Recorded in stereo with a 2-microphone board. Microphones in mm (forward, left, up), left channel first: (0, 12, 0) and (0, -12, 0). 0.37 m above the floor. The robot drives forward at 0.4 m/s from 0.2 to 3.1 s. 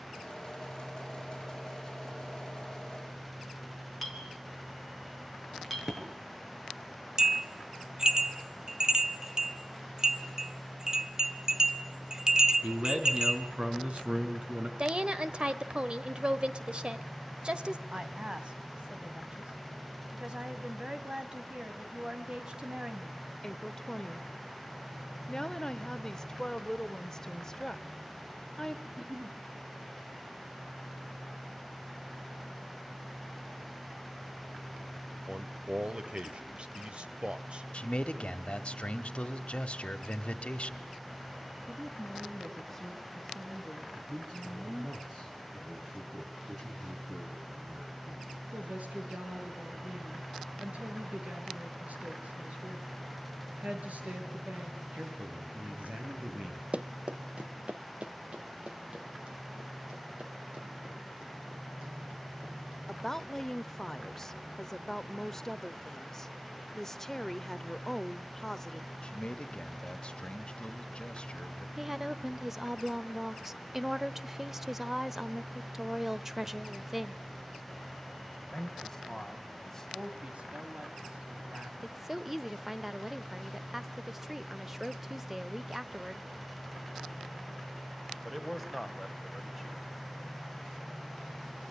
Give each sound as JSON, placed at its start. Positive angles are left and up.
{"t": 4.0, "sound": "a clink", "side_deg": 0, "distance_m": 2.5}
{"t": 5.6, "sound": "a crack", "side_deg": -15, "distance_m": 7.5}
{"t": 7.2, "sound": "a bell", "side_deg": -25, "distance_m": 1.2}
{"t": 12.6, "sound": "a man speaking", "side_deg": -50, "distance_m": 4.5}
{"t": 14.8, "sound": "a woman speaking", "side_deg": -45, "distance_m": 1.5}
{"t": 17.9, "sound": "a woman speaking", "side_deg": -35, "distance_m": 2.0}
{"t": 23.4, "sound": "a woman speaking", "side_deg": 20, "distance_m": 1.3}
{"t": 28.9, "sound": "a giggle", "side_deg": -35, "distance_m": 5.0}
{"t": 35.3, "sound": "a man speaking", "side_deg": -45, "distance_m": 1.3}
{"t": 37.7, "sound": "a man speaking", "side_deg": 50, "distance_m": 1.9}
{"t": 41.7, "sound": "a woman speaking", "side_deg": 10, "distance_m": 5.0}
{"t": 43.9, "sound": "a man speaking", "side_deg": -10, "distance_m": 5.0}
{"t": 48.5, "sound": "a woman speaking", "side_deg": -75, "distance_m": 5.0}
{"t": 54.9, "sound": "a man speaking", "side_deg": -60, "distance_m": 7.0}
{"t": 56.7, "sound": "running footsteps", "side_deg": -50, "distance_m": 0.5}
{"t": 62.9, "sound": "a woman speaking", "side_deg": 15, "distance_m": 0.9}
{"t": 69.0, "sound": "a man speaking", "side_deg": 45, "distance_m": 1.6}
{"t": 71.8, "sound": "a woman speaking", "side_deg": -15, "distance_m": 1.0}
{"t": 78.4, "sound": "a man speaking", "side_deg": 15, "distance_m": 2.5}
{"t": 79.9, "sound": "a man speaking", "side_deg": -50, "distance_m": 3.0}
{"t": 81.8, "sound": "a woman speaking", "side_deg": -15, "distance_m": 0.8}
{"t": 88.2, "sound": "a man speaking", "side_deg": -5, "distance_m": 1.9}